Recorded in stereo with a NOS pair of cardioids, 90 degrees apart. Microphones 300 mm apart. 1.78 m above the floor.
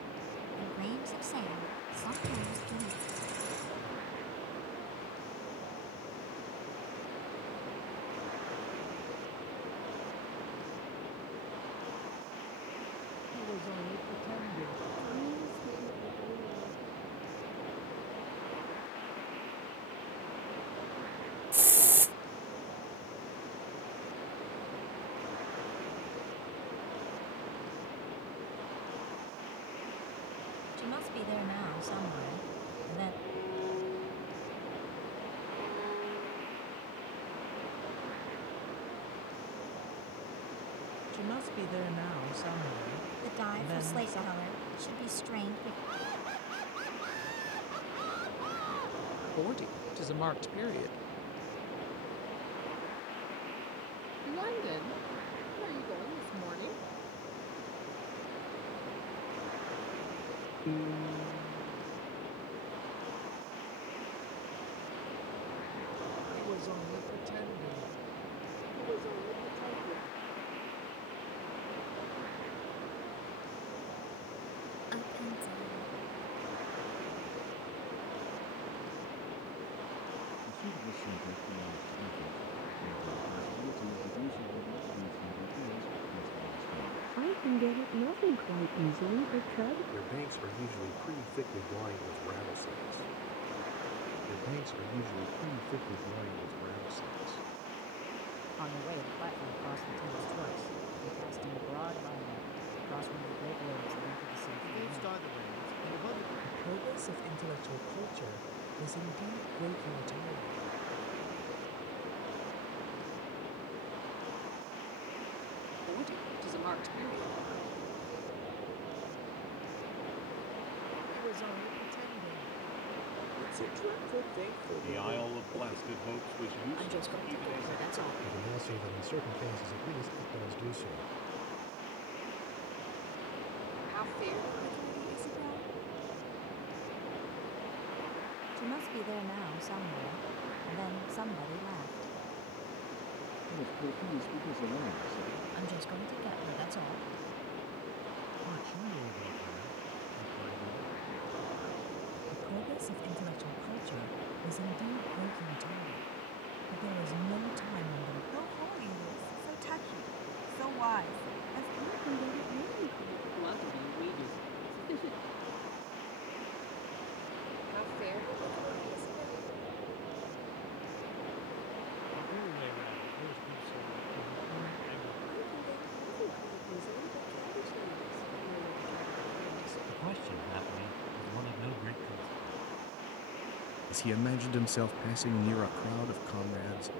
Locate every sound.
0.6 s a woman speaking: 60° right
1.9 s keys jangling: 40° right
13.3 s a woman speaking: 15° left
15.0 s a woman speaking: 50° right
21.5 s a hiss: 5° right
30.8 s a woman speaking: 60° right
33.2 s a violin: 30° left
35.5 s a violin: 30° right
41.1 s a woman speaking: 50° right
43.2 s a woman speaking: 70° right
45.9 s laughter: 70° right
49.4 s a woman speaking: 60° left
54.2 s a woman speaking: 10° right
60.7 s a piano: 30° left
66.3 s a woman speaking: 65° right
68.8 s a woman speaking: 20° right
74.9 s a woman speaking: 45° left
80.5 s a man speaking: 60° left
87.2 s a woman speaking: 65° right
89.9 s a man speaking: 5° left
94.3 s a man speaking: 35° right
98.6 s a man speaking: 10° right
104.6 s a man speaking: 60° left
106.4 s a woman speaking: 35° right
115.9 s a woman speaking: 60° right
121.1 s a woman speaking: 40° right
123.4 s a woman speaking: 35° right
124.8 s a man speaking: 5° left
126.8 s a woman speaking: 60° right
128.2 s a man speaking: 30° right
133.9 s a woman speaking: 70° right
138.6 s a woman speaking: 10° right
143.5 s a man speaking: 30° left
145.5 s a woman speaking: 50° right
148.4 s a man speaking: 60° right
152.3 s a woman speaking: 65° right
158.3 s a woman speaking: 70° right
161.8 s a woman speaking: 50° right
163.4 s a man speaking: 55° left
167.7 s a woman speaking: 30° right
172.2 s a man speaking: 70° left
175.3 s a woman speaking: 55° left
179.9 s a man speaking: 55° right
183.9 s a man speaking: 55° left